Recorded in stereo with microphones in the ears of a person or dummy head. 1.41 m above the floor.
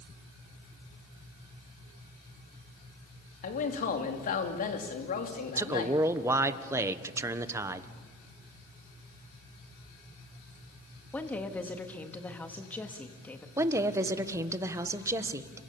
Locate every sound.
3.4 s a man speaking: 45° left (ahead or behind), 2.5 m
5.5 s a man speaking: 10° right (ahead or behind), 1.0 m
11.1 s a woman speaking: 10° left (ahead or behind), 1.6 m
13.6 s a woman speaking: 10° right (ahead or behind), 1.1 m